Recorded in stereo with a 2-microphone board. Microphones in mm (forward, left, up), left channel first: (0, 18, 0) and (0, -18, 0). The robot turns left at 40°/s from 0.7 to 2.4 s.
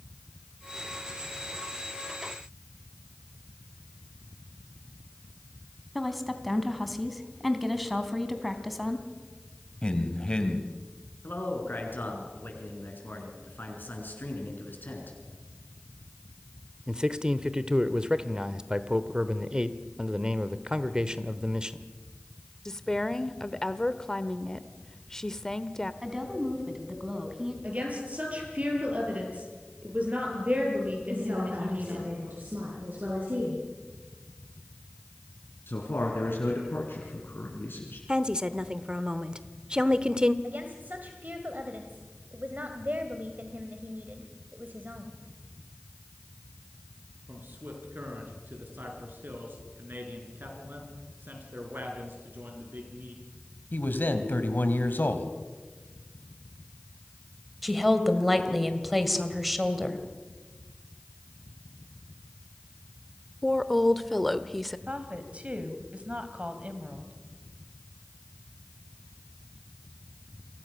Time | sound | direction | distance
6.0 | a woman speaking | centre (ahead or behind) | 2.5 m
9.8 | a man speaking | 25° left (ahead or behind) | 2.5 m
11.2 | a man speaking | 60° left (ahead or behind) | 5.5 m
16.9 | a man speaking | 20° right (ahead or behind) | 1.2 m
22.6 | a woman speaking | 15° left (ahead or behind) | 1.2 m
26.0 | a woman speaking | 10° right (ahead or behind) | 3.5 m
27.6 | a woman speaking | 45° right (ahead or behind) | 8 m
31.1 | a woman speaking | 60° right (ahead or behind) | 6 m
35.7 | a man speaking | 80° left | 3.5 m
38.1 | a woman speaking | 25° right (ahead or behind) | 1.1 m
40.4 | a woman speaking | 55° right (ahead or behind) | 2.0 m
47.3 | a man speaking | 65° right (ahead or behind) | 6 m
53.7 | a man speaking | 60° left (ahead or behind) | 2.5 m
57.6 | a woman speaking | 5° right (ahead or behind) | 2.5 m
63.4 | a woman speaking | centre (ahead or behind) | 1.0 m
64.9 | a woman speaking | 35° right (ahead or behind) | 2.5 m